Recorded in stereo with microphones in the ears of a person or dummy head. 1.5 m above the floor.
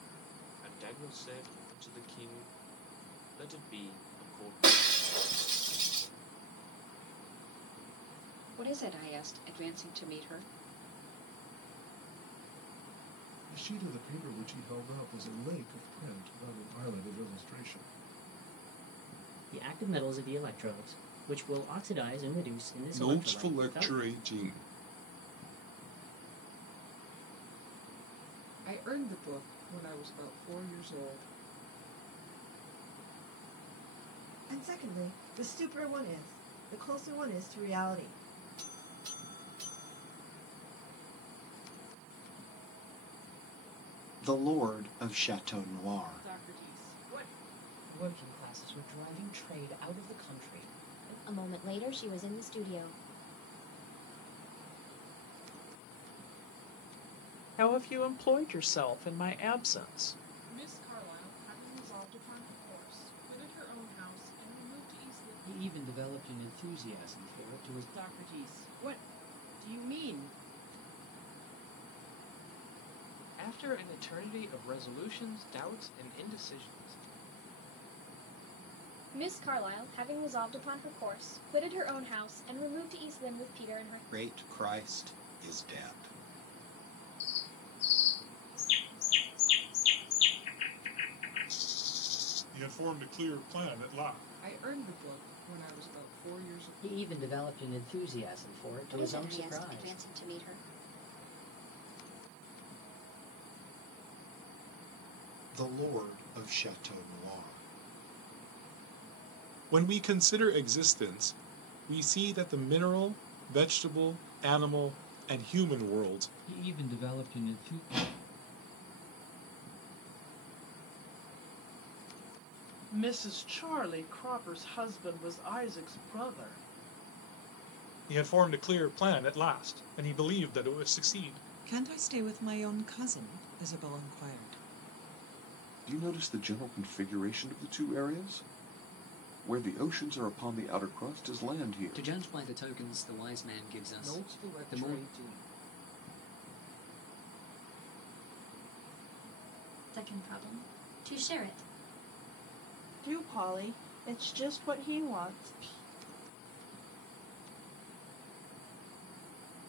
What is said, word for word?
And Daniel said unto the king, Let it be according to the word. What is it? I asked, advancing to meet her. The sheet of the paper which he held up was a lake of print, not an island of illustration. The active metals of the electrodes, which will oxidize and reduce in this Notes for lecture eighteen. I earned the book when I was about four years old. And secondly, the stupider one is, the closer one is to reality. The Lord of Chateau Noir. Socrates, what? Working classes were driving trade out of the country. A moment later, she was in the studio. How have you employed yourself in my absence? Miss Carlyle, having resolved upon her course, quitted her own house and removed to Eastwood. He even developed an enthusiasm for it to his Socrates. What do you mean? After an eternity of resolutions, doubts, and indecisions. Miss Carlyle, having resolved upon her course, quitted her own house and removed to East Lynne with Peter and her... Great Christ is dead. He had formed a clear plan at last. I earned the book when I was about four years old. He even developed an enthusiasm for it to his own surprise. Advancing to meet her. The Lord of Chateau Noir. When we consider existence, we see that the mineral, vegetable, animal, and human worlds. He even developed an enthusiasm. Missus Charlie Cropper's husband was Isaac's brother. He had formed a clear plan at last, and he believed that it would succeed. Can't I stay with my own cousin? Isabel inquired. Do you notice the general configuration of the two areas? Where the oceans are upon the outer crust is land here. To judge by the tokens the wise man gives us, Notes the more... Second problem. To share it. Do, Polly. It's just what he wants.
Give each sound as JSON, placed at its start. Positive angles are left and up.
{"t": 0.6, "sound": "a man speaking", "side_deg": 0, "distance_m": 1.0}
{"t": 4.6, "sound": "breaking glass", "side_deg": -55, "distance_m": 1.6}
{"t": 8.6, "sound": "a woman speaking", "side_deg": -60, "distance_m": 1.2}
{"t": 13.5, "sound": "a man speaking", "side_deg": -50, "distance_m": 1.6}
{"t": 19.5, "sound": "a man speaking", "side_deg": -50, "distance_m": 0.7}
{"t": 22.9, "sound": "a man speaking", "side_deg": -60, "distance_m": 0.7}
{"t": 28.6, "sound": "a woman speaking", "side_deg": -65, "distance_m": 1.1}
{"t": 34.5, "sound": "a woman speaking", "side_deg": -75, "distance_m": 0.8}
{"t": 38.6, "sound": "a buzzer", "side_deg": -45, "distance_m": 1.3}
{"t": 44.2, "sound": "a man speaking", "side_deg": 0, "distance_m": 0.7}
{"t": 46.2, "sound": "a man speaking", "side_deg": -50, "distance_m": 1.2}
{"t": 47.9, "sound": "a woman speaking", "side_deg": -30, "distance_m": 1.2}
{"t": 51.3, "sound": "a woman speaking", "side_deg": 30, "distance_m": 0.6}
{"t": 57.6, "sound": "a woman speaking", "side_deg": 45, "distance_m": 0.5}
{"t": 60.5, "sound": "a woman speaking", "side_deg": -55, "distance_m": 1.7}
{"t": 65.5, "sound": "a man speaking", "side_deg": -65, "distance_m": 1.6}
{"t": 67.9, "sound": "a man speaking", "side_deg": -65, "distance_m": 0.6}
{"t": 73.4, "sound": "a man speaking", "side_deg": 70, "distance_m": 0.6}
{"t": 79.1, "sound": "a woman speaking", "side_deg": -30, "distance_m": 1.0}
{"t": 84.1, "sound": "a man speaking", "side_deg": -50, "distance_m": 0.9}
{"t": 87.2, "sound": "a bird", "side_deg": 30, "distance_m": 0.5}
{"t": 92.5, "sound": "a man speaking", "side_deg": -70, "distance_m": 0.9}
{"t": 94.4, "sound": "a woman speaking", "side_deg": -50, "distance_m": 1.0}
{"t": 96.8, "sound": "a man speaking", "side_deg": 20, "distance_m": 1.1}
{"t": 98.9, "sound": "a woman speaking", "side_deg": -60, "distance_m": 1.3}
{"t": 105.5, "sound": "a man speaking", "side_deg": -55, "distance_m": 1.3}
{"t": 109.7, "sound": "a man speaking", "side_deg": -90, "distance_m": 0.6}
{"t": 116.5, "sound": "a man speaking", "side_deg": 45, "distance_m": 1.0}
{"t": 117.9, "sound": "a whoosh", "side_deg": -5, "distance_m": 0.8}
{"t": 122.9, "sound": "a woman speaking", "side_deg": -5, "distance_m": 0.8}
{"t": 128.1, "sound": "a man speaking", "side_deg": 70, "distance_m": 0.5}
{"t": 131.7, "sound": "a woman speaking", "side_deg": -70, "distance_m": 0.6}
{"t": 135.9, "sound": "a man speaking", "side_deg": -5, "distance_m": 0.7}
{"t": 141.9, "sound": "a man speaking", "side_deg": 60, "distance_m": 0.7}
{"t": 144.0, "sound": "a man speaking", "side_deg": -30, "distance_m": 0.5}
{"t": 149.9, "sound": "a woman speaking", "side_deg": -70, "distance_m": 1.7}
{"t": 153.0, "sound": "a woman speaking", "side_deg": -20, "distance_m": 0.8}
{"t": 155.6, "sound": "whispering", "side_deg": -65, "distance_m": 1.3}